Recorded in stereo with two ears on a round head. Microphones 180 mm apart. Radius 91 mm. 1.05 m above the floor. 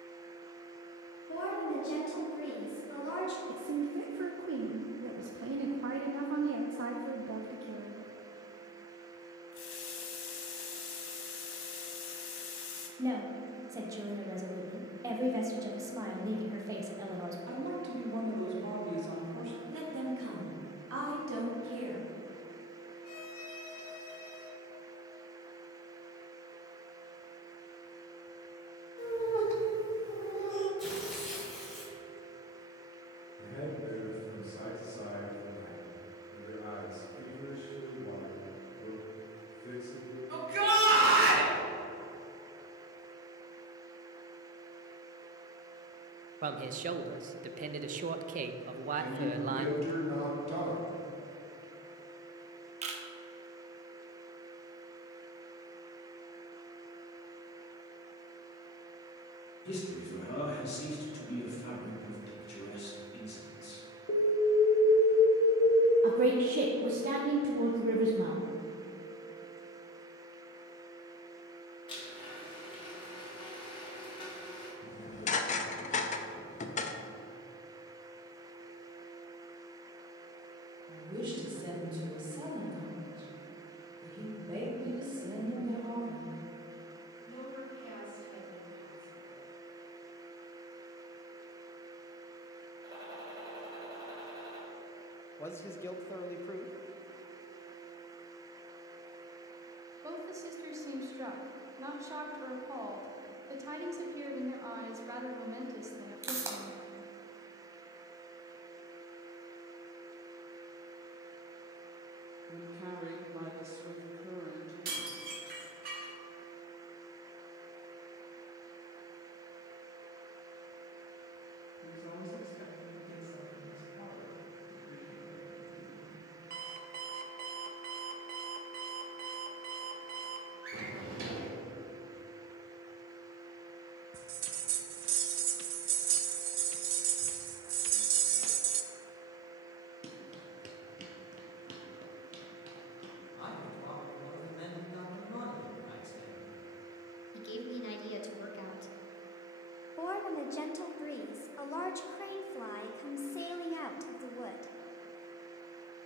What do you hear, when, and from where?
1.3 s a woman speaking: 65° left (ahead or behind), 1.9 m; by 3.4 s 55° left (ahead or behind), 3 m
3.5 s a woman speaking: 60° right (ahead or behind), 0.5 m
9.5 s a running tap: 75° left (ahead or behind), 1.0 m
13.0 s a woman speaking: 15° right (ahead or behind), 0.9 m
17.5 s a woman speaking: 60° right (ahead or behind), 1.8 m
19.7 s a woman speaking: 70° right (ahead or behind), 1.9 m
23.0 s a violin: 75° left (ahead or behind), 2 m
29.0 s laughter: 40° left (ahead or behind), 1.6 m
30.8 s tearing paper: centre (ahead or behind), 2.5 m
33.4 s a man speaking: 50° left (ahead or behind), 2.5 m
40.3 s a shout: 50° right (ahead or behind), 1.5 m
46.4 s a man speaking: 40° right (ahead or behind), 0.5 m
48.9 s a man speaking: 35° right (ahead or behind), 2.5 m
52.8 s a camera shutter: 35° right (ahead or behind), 0.8 m
59.6 s a man speaking: 50° left (ahead or behind), 2.5 m
64.1 s an alarm: 50° left (ahead or behind), 1.0 m
66.0 s a woman speaking: 40° right (ahead or behind), 0.8 m
71.9 s a blender: 25° left (ahead or behind), 1.6 m
74.8 s dishes clattering: 35° left (ahead or behind), 0.6 m
80.9 s a woman speaking: 25° right (ahead or behind), 2.5 m
87.2 s a woman speaking: 40° left (ahead or behind), 2.5 m
92.8 s a gunshot: 20° right (ahead or behind), 2.5 m
95.4 s a man speaking: 10° left (ahead or behind), 0.5 m
100.0 s a woman speaking: 15° right (ahead or behind), 0.8 m
106.2 s a pop: 15° right (ahead or behind), 1.1 m
112.5 s a woman speaking: 15° right (ahead or behind), 0.6 m
114.8 s dishes clattering: 45° right (ahead or behind), 2.0 m
121.8 s a woman speaking: 45° left (ahead or behind), 1.2 m
126.5 s an alarm clock: 45° right (ahead or behind), 0.7 m
130.6 s a drawer: 70° right (ahead or behind), 1.9 m
134.1 s a bell: 65° right (ahead or behind), 0.5 m
140.0 s running footsteps: 30° right (ahead or behind), 1.3 m; by 143.2 s 35° right (ahead or behind), 2.0 m
143.3 s a man speaking: 55° left (ahead or behind), 2 m
147.3 s a woman speaking: 55° left (ahead or behind), 0.9 m
150.0 s a woman speaking: 15° left (ahead or behind), 0.6 m